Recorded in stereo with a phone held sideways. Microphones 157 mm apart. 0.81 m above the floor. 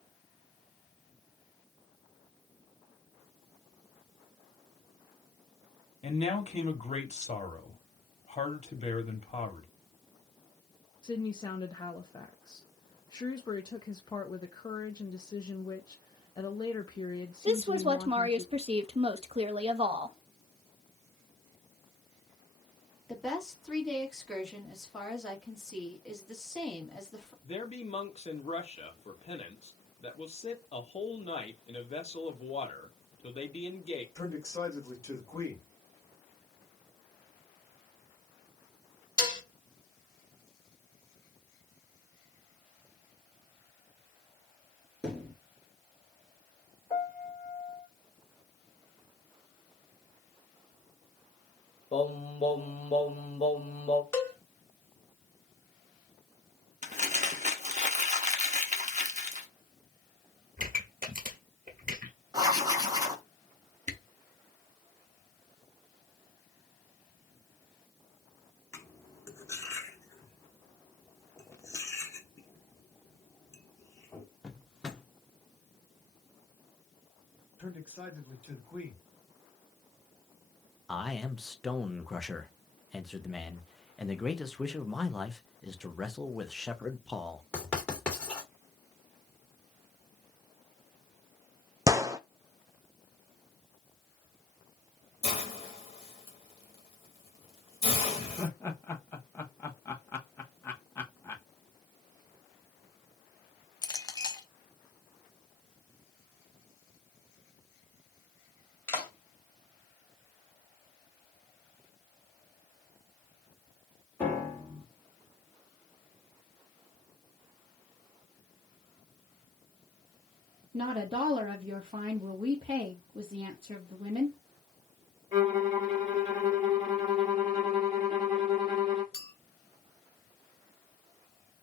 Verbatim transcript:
And now came a great sorrow, harder to bear than poverty. Sidney sounded Halifax. Shrewsbury took his part with a courage and decision which, at a later period... This was what Marius to... perceived most clearly of all. The best three-day excursion, as far as I can see, is the same as the... Fr- there be monks in Russia, for penance, that will sit a whole night in a vessel of water till they be engaged. Turned excitedly to the Queen. Bom, bom, bom, bom, bom. Turned excitedly to the Queen. I am Stone Crusher, answered the man, and the greatest wish of my life is to wrestle with Shepherd Paul. Not a dollar of your fine will we pay, was the answer of the women.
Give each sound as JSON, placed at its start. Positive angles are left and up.
{"t": 6.0, "sound": "a man speaking", "side_deg": 45, "distance_m": 1.4}
{"t": 11.0, "sound": "a woman speaking", "side_deg": 25, "distance_m": 0.6}
{"t": 17.4, "sound": "a woman speaking", "side_deg": -40, "distance_m": 0.6}
{"t": 23.1, "sound": "a woman speaking", "side_deg": 5, "distance_m": 1.9}
{"t": 27.4, "sound": "a man speaking", "side_deg": 45, "distance_m": 1.1}
{"t": 34.1, "sound": "a man speaking", "side_deg": 20, "distance_m": 2.0}
{"t": 39.2, "sound": "dishes clattering", "side_deg": 30, "distance_m": 1.2}
{"t": 45.0, "sound": "a thud", "side_deg": 5, "distance_m": 1.8}
{"t": 46.9, "sound": "a piano", "side_deg": 15, "distance_m": 2.0}
{"t": 51.9, "sound": "singing", "side_deg": 50, "distance_m": 0.7}
{"t": 54.1, "sound": "a cowbell", "side_deg": 15, "distance_m": 1.2}
{"t": 56.8, "sound": "crumpling", "side_deg": -50, "distance_m": 1.0}
{"t": 60.6, "sound": "a pop", "side_deg": -60, "distance_m": 1.0}
{"t": 62.3, "sound": "writing", "side_deg": -25, "distance_m": 1.1}
{"t": 63.9, "sound": "a camera shutter", "side_deg": -50, "distance_m": 0.8}
{"t": 68.7, "sound": "cutlery clinking", "side_deg": 20, "distance_m": 0.9}
{"t": 74.4, "sound": "a drawer", "side_deg": 5, "distance_m": 0.8}
{"t": 77.6, "sound": "a man speaking", "side_deg": -10, "distance_m": 1.8}
{"t": 80.9, "sound": "a man speaking", "side_deg": 0, "distance_m": 0.6}
{"t": 87.5, "sound": "writing", "side_deg": 10, "distance_m": 2.0}
{"t": 91.9, "sound": "a gunshot", "side_deg": -20, "distance_m": 0.5}
{"t": 95.2, "sound": "a hiss", "side_deg": 40, "distance_m": 1.5}
{"t": 98.1, "sound": "laughter", "side_deg": 15, "distance_m": 0.9}
{"t": 103.8, "sound": "a clink", "side_deg": 25, "distance_m": 0.7}
{"t": 108.9, "sound": "a clap", "side_deg": 15, "distance_m": 2.5}
{"t": 114.2, "sound": "a piano", "side_deg": 10, "distance_m": 2.0}
{"t": 120.7, "sound": "a woman speaking", "side_deg": -35, "distance_m": 0.9}
{"t": 125.3, "sound": "a violin", "side_deg": -30, "distance_m": 1.8}
{"t": 129.1, "sound": "a clink", "side_deg": 75, "distance_m": 0.9}